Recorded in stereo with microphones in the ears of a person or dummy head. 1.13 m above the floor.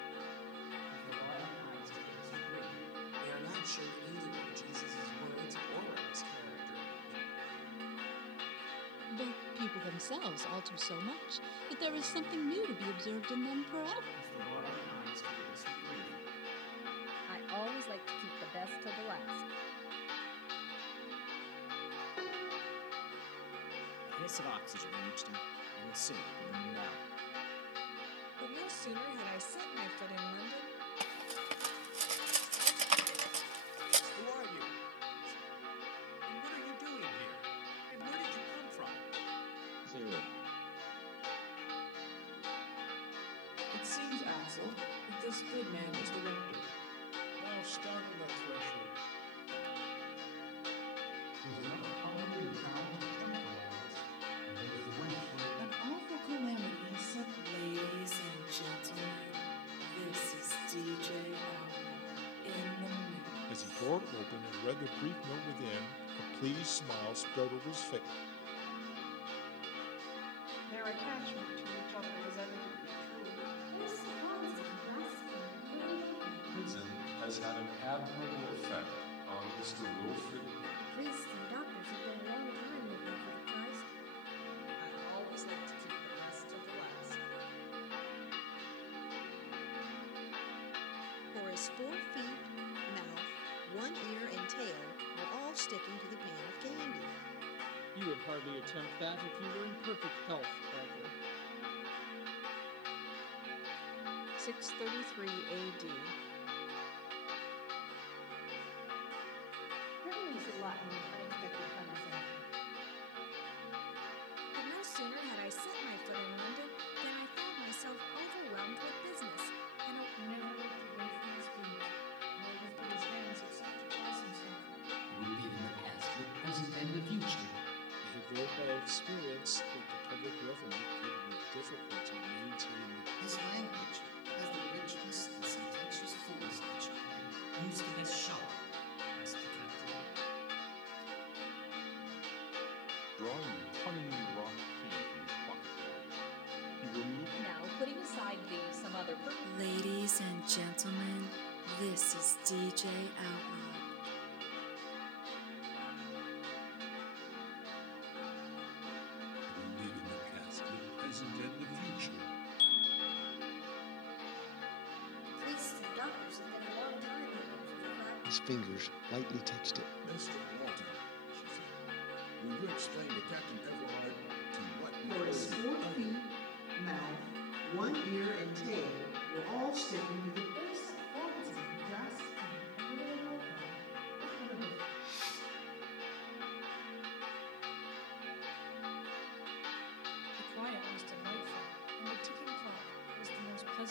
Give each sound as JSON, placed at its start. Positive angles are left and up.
{"t": 0.9, "sound": "a man speaking", "side_deg": -75, "distance_m": 6.0}
{"t": 3.2, "sound": "a woman speaking", "side_deg": -85, "distance_m": 4.5}
{"t": 9.1, "sound": "a woman speaking", "side_deg": -30, "distance_m": 0.6}
{"t": 14.2, "sound": "a man speaking", "side_deg": -80, "distance_m": 8.0}
{"t": 17.3, "sound": "a woman speaking", "side_deg": -10, "distance_m": 0.5}
{"t": 22.2, "sound": "a piano", "side_deg": -5, "distance_m": 3.5}
{"t": 24.1, "sound": "a man speaking", "side_deg": 80, "distance_m": 1.1}
{"t": 28.4, "sound": "a woman speaking", "side_deg": -50, "distance_m": 1.2}
{"t": 31.0, "sound": "cutlery clinking", "side_deg": -35, "distance_m": 0.9}
{"t": 34.2, "sound": "a man speaking", "side_deg": 85, "distance_m": 1.4}
{"t": 39.9, "sound": "a man speaking", "side_deg": -35, "distance_m": 0.6}
{"t": 43.7, "sound": "a woman speaking", "side_deg": -50, "distance_m": 3.0}
{"t": 47.4, "sound": "a man speaking", "side_deg": -45, "distance_m": 1.7}
{"t": 51.4, "sound": "a man speaking", "side_deg": -65, "distance_m": 7.5}
{"t": 55.6, "sound": "a woman speaking", "side_deg": -30, "distance_m": 3.0}
{"t": 57.4, "sound": "a woman speaking", "side_deg": -30, "distance_m": 4.0}
{"t": 63.5, "sound": "a man speaking", "side_deg": 40, "distance_m": 0.5}
{"t": 70.7, "sound": "a woman speaking", "side_deg": 15, "distance_m": 4.5}
{"t": 73.7, "sound": "a woman speaking", "side_deg": -80, "distance_m": 6.5}
{"t": 76.5, "sound": "a man speaking", "side_deg": -20, "distance_m": 7.0}
{"t": 80.8, "sound": "a woman speaking", "side_deg": -50, "distance_m": 0.9}
{"t": 84.8, "sound": "a woman speaking", "side_deg": -80, "distance_m": 5.0}
{"t": 91.3, "sound": "a woman speaking", "side_deg": 30, "distance_m": 0.6}
{"t": 98.0, "sound": "a woman speaking", "side_deg": -25, "distance_m": 0.5}
{"t": 104.4, "sound": "a woman speaking", "side_deg": 0, "distance_m": 0.6}
{"t": 110.0, "sound": "a woman speaking", "side_deg": 10, "distance_m": 3.0}
{"t": 114.6, "sound": "a woman speaking", "side_deg": -70, "distance_m": 0.9}
{"t": 120.2, "sound": "a woman speaking", "side_deg": -45, "distance_m": 8.0}
{"t": 125.1, "sound": "a man speaking", "side_deg": -20, "distance_m": 7.5}
{"t": 128.0, "sound": "a man speaking", "side_deg": -45, "distance_m": 1.3}
{"t": 133.2, "sound": "a man speaking", "side_deg": -75, "distance_m": 8.5}
{"t": 137.6, "sound": "a man speaking", "side_deg": -85, "distance_m": 7.0}
{"t": 143.2, "sound": "a man speaking", "side_deg": 15, "distance_m": 1.6}
{"t": 147.4, "sound": "a woman speaking", "side_deg": 5, "distance_m": 1.8}
{"t": 149.4, "sound": "a woman speaking", "side_deg": -60, "distance_m": 0.6}
{"t": 159.5, "sound": "a man speaking", "side_deg": -55, "distance_m": 2.0}
{"t": 162.6, "sound": "a chime", "side_deg": 80, "distance_m": 0.6}
{"t": 165.3, "sound": "a woman speaking", "side_deg": -85, "distance_m": 4.0}
{"t": 168.2, "sound": "a man speaking", "side_deg": 25, "distance_m": 0.5}
{"t": 170.0, "sound": "a man speaking", "side_deg": -65, "distance_m": 1.8}
{"t": 175.1, "sound": "a woman speaking", "side_deg": -15, "distance_m": 9.5}
{"t": 180.6, "sound": "a woman speaking", "side_deg": -20, "distance_m": 6.5}
{"t": 185.0, "sound": "a whoosh", "side_deg": -5, "distance_m": 9.5}
{"t": 190.4, "sound": "a woman speaking", "side_deg": -60, "distance_m": 4.5}